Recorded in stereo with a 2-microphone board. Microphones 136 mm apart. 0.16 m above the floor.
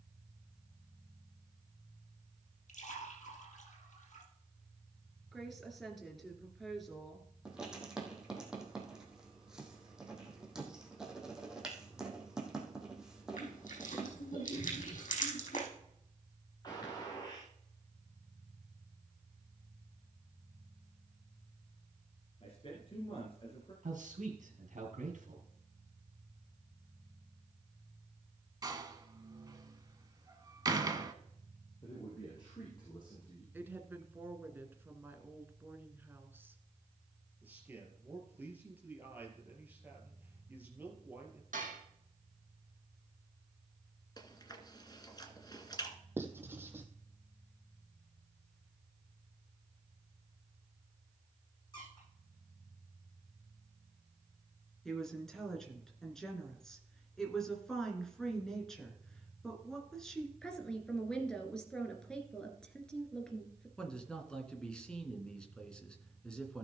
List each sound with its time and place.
2.7 s a splash: 65° left (ahead or behind), 4.5 m
5.3 s a woman speaking: centre (ahead or behind), 3 m
7.5 s writing: 5° right (ahead or behind), 3 m
13.4 s crushing: 75° left (ahead or behind), 5 m
16.6 s a gunshot: 30° left (ahead or behind), 4 m
22.4 s a man speaking: 45° left (ahead or behind), 2.5 m
23.8 s a man speaking: 70° right (ahead or behind), 4 m
28.6 s a door slam: 30° right (ahead or behind), 1.1 m
31.8 s a man speaking: 35° left (ahead or behind), 4.5 m
33.5 s a woman speaking: 15° right (ahead or behind), 1.7 m
37.4 s a man speaking: 15° right (ahead or behind), 3.5 m
41.5 s dishes clattering: 75° right (ahead or behind), 4 m
44.2 s chewing: 30° left (ahead or behind), 2 m
46.2 s writing: 15° right (ahead or behind), 1.7 m
51.7 s a squeak: 35° left (ahead or behind), 7 m
54.9 s a woman speaking: 5° left (ahead or behind), 2.5 m
60.4 s a woman speaking: 5° left (ahead or behind), 2.5 m
63.8 s a man speaking: 5° left (ahead or behind), 2 m